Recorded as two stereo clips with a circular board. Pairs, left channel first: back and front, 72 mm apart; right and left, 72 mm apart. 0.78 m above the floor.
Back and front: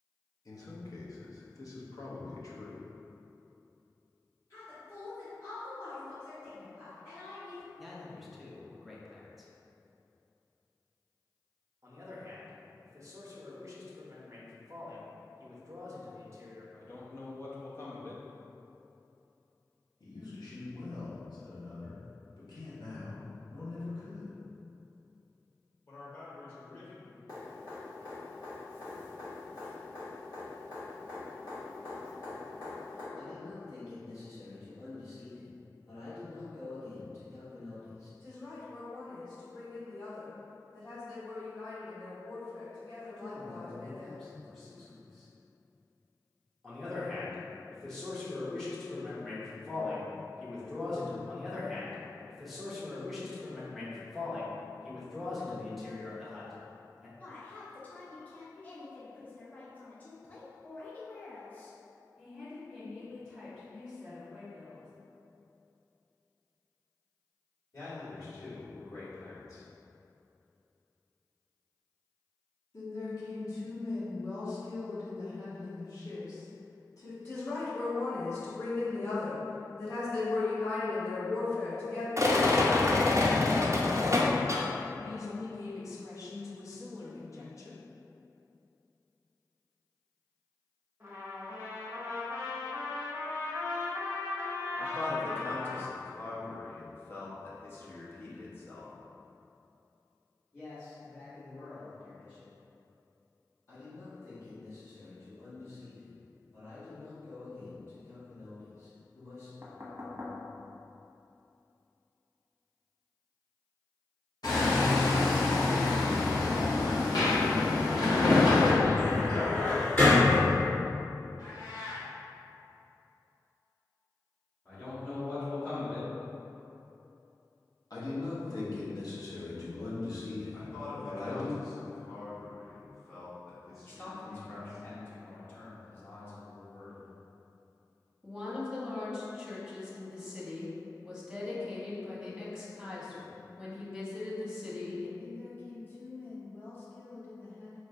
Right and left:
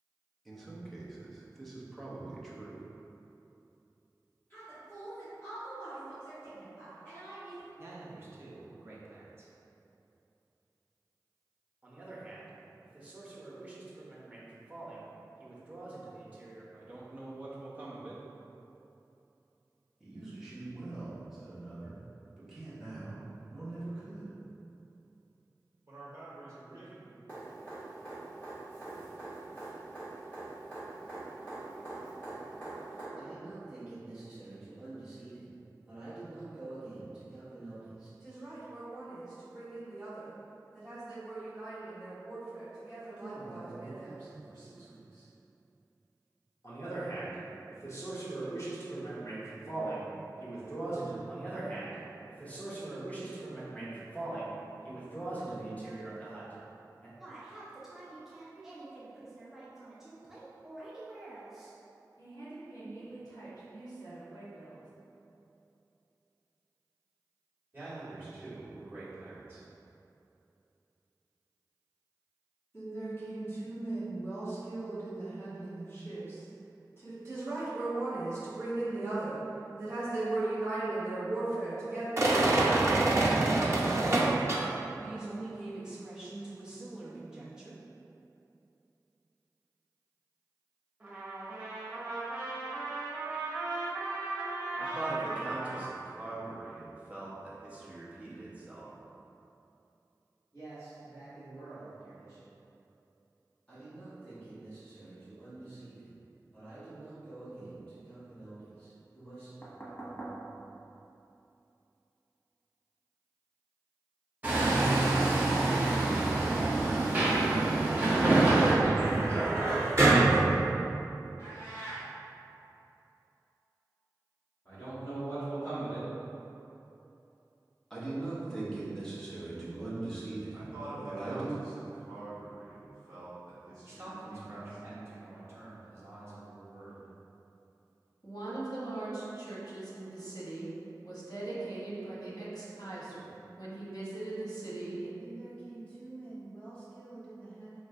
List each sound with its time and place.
0.5 s a man speaking: 175° right, 0.7 m
4.5 s a woman speaking: 145° right, 1.7 m
7.8 s a man speaking: 85° left, 0.6 m
11.8 s a man speaking: 20° left, 0.6 m
16.7 s a man speaking: 145° left, 0.8 m
20.0 s a man speaking: 175° left, 1.5 m
25.9 s a man speaking: 125° left, 1.2 m
27.3 s dripping: 155° right, 1.8 m
33.2 s a man speaking: 170° left, 0.9 m
38.2 s a woman speaking: 175° left, 1.4 m
43.2 s a man speaking: 110° left, 1.3 m
46.6 s a man speaking: 100° right, 0.7 m
51.3 s a man speaking: 90° right, 0.8 m
57.2 s a woman speaking: 170° left, 0.5 m
62.2 s a woman speaking: 100° right, 1.3 m
67.7 s a man speaking: 145° left, 1.9 m
72.7 s a woman speaking: 145° right, 1.3 m
77.2 s a woman speaking: 130° left, 1.5 m
82.2 s a rattle: 45° left, 0.6 m
84.9 s a woman speaking: 165° left, 0.8 m
91.0 s a trumpet: 30° left, 1.1 m
94.8 s a man speaking: 150° left, 0.8 m
100.5 s a man speaking: 125° right, 1.7 m
103.7 s a man speaking: 155° right, 1.2 m
109.6 s knocking: 45° right, 0.7 m
114.4 s hammering: 155° left, 1.0 m
118.8 s a cupboard door: 125° left, 1.9 m
121.4 s a cat meowing: 145° right, 1.5 m
124.7 s a man speaking: 125° right, 1.9 m
127.9 s a man speaking: 170° right, 1.0 m
130.5 s a man speaking: 130° left, 0.9 m
133.8 s a man speaking: 130° left, 1.0 m
138.2 s a woman speaking: 80° right, 1.0 m
145.2 s a woman speaking: 150° right, 1.0 m